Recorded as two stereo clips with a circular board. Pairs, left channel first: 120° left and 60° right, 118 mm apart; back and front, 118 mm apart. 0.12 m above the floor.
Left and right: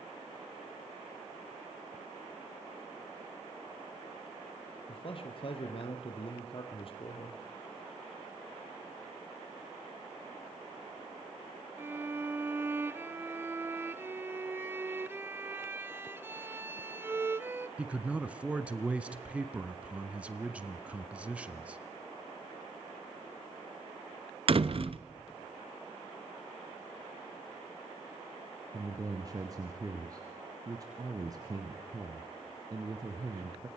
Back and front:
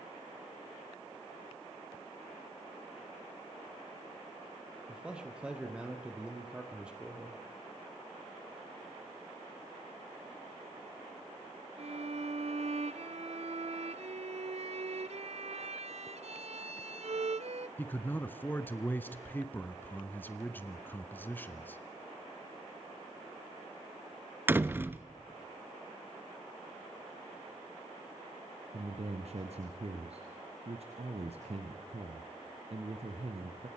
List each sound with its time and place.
4.9 s a man speaking: 80° left, 4 m
11.8 s a violin: 10° left, 0.7 m
17.8 s a man speaking: 130° right, 1.3 m
24.5 s a door slam: 70° right, 1.1 m
28.7 s a man speaking: 5° right, 2 m